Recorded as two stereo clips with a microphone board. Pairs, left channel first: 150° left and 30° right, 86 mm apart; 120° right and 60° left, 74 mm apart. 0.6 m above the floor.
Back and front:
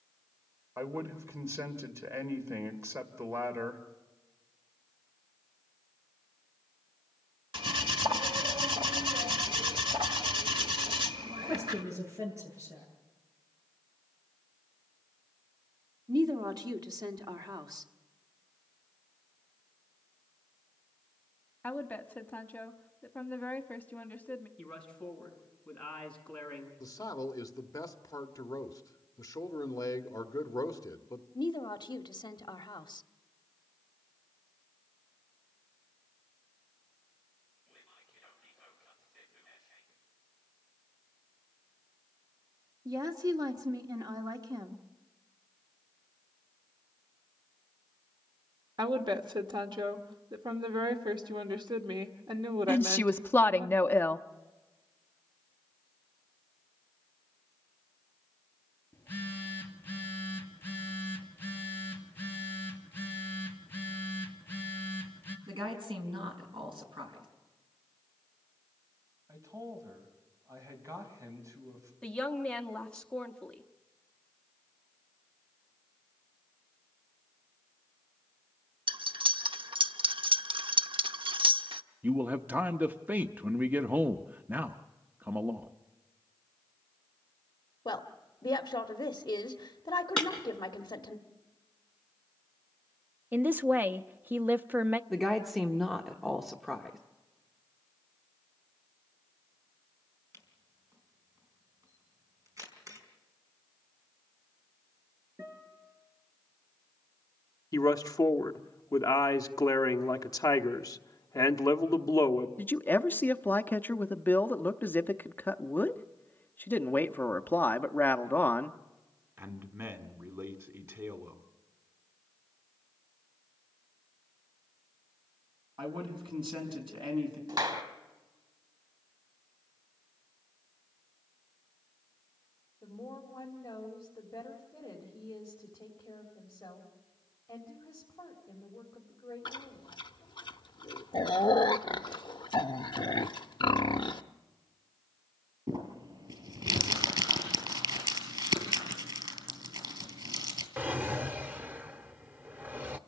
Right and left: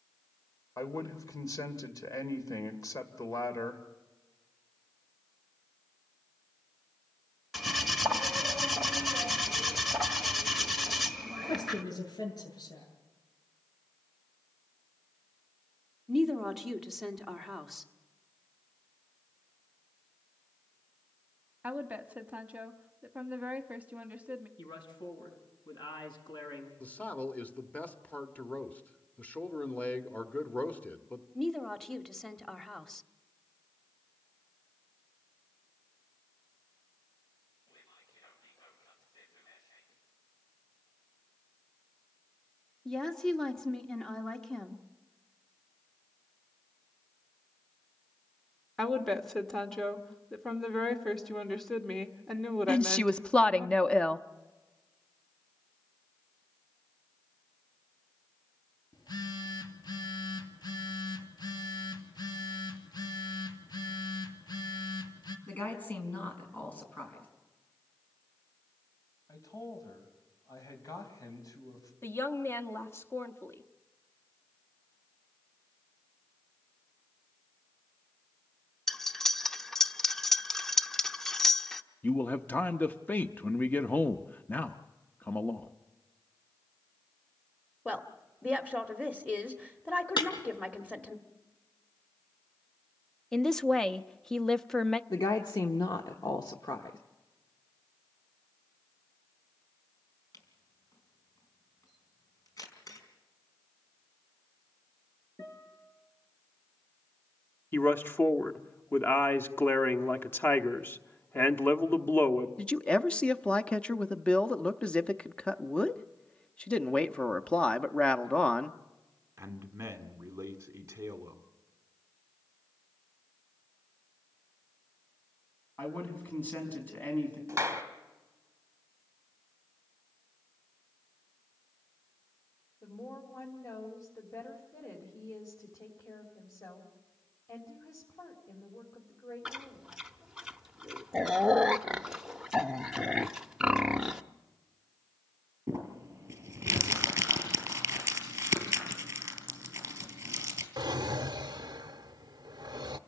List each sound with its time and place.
0.8 s a man speaking: 85° right, 2.5 m
7.5 s cutlery clinking: 30° right, 1.8 m
11.3 s a woman speaking: 85° right, 9 m
16.1 s a woman speaking: 25° right, 1.6 m
21.6 s a woman speaking: 105° left, 1.2 m
24.6 s a man speaking: 130° right, 5.5 m
26.8 s a man speaking: 175° left, 1.3 m
31.4 s a woman speaking: 155° left, 1.2 m
37.7 s whispering: 120° right, 3 m
42.9 s a woman speaking: 40° right, 1.7 m
48.8 s a woman speaking: 35° right, 1.6 m
52.7 s a woman speaking: 175° right, 0.6 m
58.9 s a phone buzzing: 145° right, 2.5 m
65.5 s a woman speaking: 55° right, 5 m
69.3 s a man speaking: 80° right, 4.5 m
72.0 s a woman speaking: 135° right, 1.3 m
78.9 s cutlery clinking: 35° right, 0.6 m
82.0 s a man speaking: 80° right, 0.7 m
87.8 s a woman speaking: 165° left, 1.3 m
90.2 s breaking glass: 130° right, 4 m
93.3 s a woman speaking: 45° right, 0.6 m
95.1 s a woman speaking: 120° right, 1.0 m
100.3 s a camera shutter: 80° right, 4.5 m
105.4 s a guitar: 85° right, 5 m
107.7 s a man speaking: 175° right, 1.0 m
112.6 s a man speaking: 175° right, 0.7 m
119.4 s a man speaking: 20° left, 1.9 m
125.8 s a man speaking: 55° right, 5.5 m
127.5 s a clap: 5° left, 3 m
132.8 s a woman speaking: 155° right, 3.5 m
139.4 s chewing: 140° left, 0.7 m
145.7 s crumpling: 5° left, 3.5 m
150.8 s a drawer: 40° left, 0.7 m